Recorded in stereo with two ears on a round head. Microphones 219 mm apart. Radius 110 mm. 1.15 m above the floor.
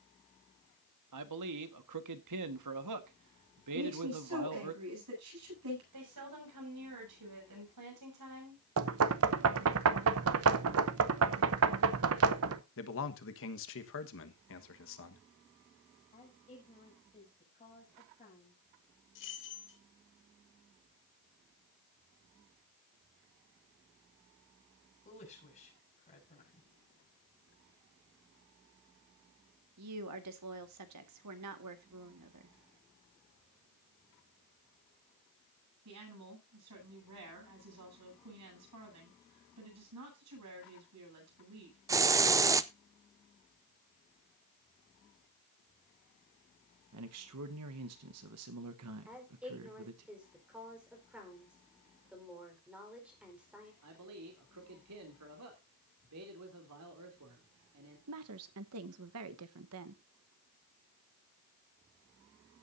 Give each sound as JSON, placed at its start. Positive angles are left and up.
{"t": 1.1, "sound": "a man speaking", "side_deg": -85, "distance_m": 1.6}
{"t": 3.7, "sound": "a woman speaking", "side_deg": -80, "distance_m": 9.5}
{"t": 5.9, "sound": "a woman speaking", "side_deg": -85, "distance_m": 6.5}
{"t": 8.8, "sound": "knocking", "side_deg": -65, "distance_m": 0.9}
{"t": 12.8, "sound": "a man speaking", "side_deg": 55, "distance_m": 1.4}
{"t": 16.1, "sound": "a woman speaking", "side_deg": 25, "distance_m": 7.0}
{"t": 19.1, "sound": "keys jangling", "side_deg": 85, "distance_m": 3.0}
{"t": 25.1, "sound": "a woman speaking", "side_deg": 30, "distance_m": 6.5}
{"t": 29.8, "sound": "a woman speaking", "side_deg": -75, "distance_m": 1.9}
{"t": 35.9, "sound": "a woman speaking", "side_deg": -80, "distance_m": 9.5}
{"t": 41.9, "sound": "a hiss", "side_deg": -15, "distance_m": 0.5}
{"t": 46.9, "sound": "a man speaking", "side_deg": -70, "distance_m": 1.1}
{"t": 49.1, "sound": "a woman speaking", "side_deg": -5, "distance_m": 4.5}
{"t": 53.8, "sound": "a man speaking", "side_deg": -70, "distance_m": 3.0}
{"t": 58.1, "sound": "a woman speaking", "side_deg": -65, "distance_m": 1.2}